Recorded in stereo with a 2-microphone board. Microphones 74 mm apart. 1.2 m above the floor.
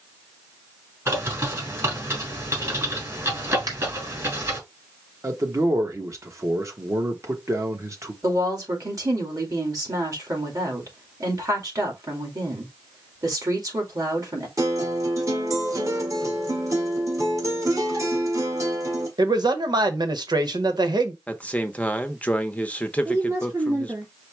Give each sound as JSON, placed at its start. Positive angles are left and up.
{"t": 1.1, "sound": "a bird", "side_deg": -40, "distance_m": 3.0}
{"t": 3.7, "sound": "a finger snap", "side_deg": -55, "distance_m": 1.8}
{"t": 5.2, "sound": "a man speaking", "side_deg": -45, "distance_m": 1.2}
{"t": 8.2, "sound": "a woman speaking", "side_deg": -50, "distance_m": 2.0}
{"t": 14.6, "sound": "a guitar", "side_deg": -45, "distance_m": 1.6}
{"t": 19.2, "sound": "a man speaking", "side_deg": -70, "distance_m": 1.0}
{"t": 21.3, "sound": "a man speaking", "side_deg": 20, "distance_m": 0.7}
{"t": 23.1, "sound": "a woman speaking", "side_deg": -35, "distance_m": 2.0}